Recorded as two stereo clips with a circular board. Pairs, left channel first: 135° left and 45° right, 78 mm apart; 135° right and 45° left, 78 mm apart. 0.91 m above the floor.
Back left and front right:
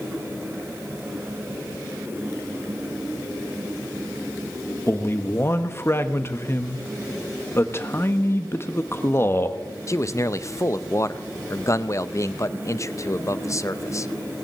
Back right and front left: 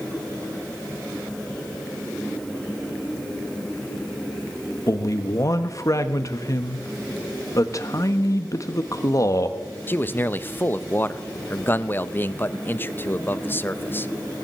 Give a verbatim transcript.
Only one fragment of him, a tiny bit of a claw. She was nearly full of water, her gunwale being but an inch or two above the surface.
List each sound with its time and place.
4.9 s a man speaking: 170° right, 1.2 m
9.9 s a man speaking: 170° left, 0.6 m